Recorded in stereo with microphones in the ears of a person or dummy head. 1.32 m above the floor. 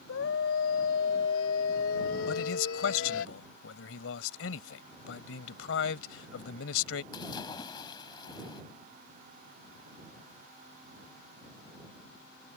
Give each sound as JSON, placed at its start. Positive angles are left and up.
{"t": 0.1, "sound": "a scream", "side_deg": 80}
{"t": 2.3, "sound": "a man speaking", "side_deg": 85}
{"t": 7.1, "sound": "a splash", "side_deg": 30}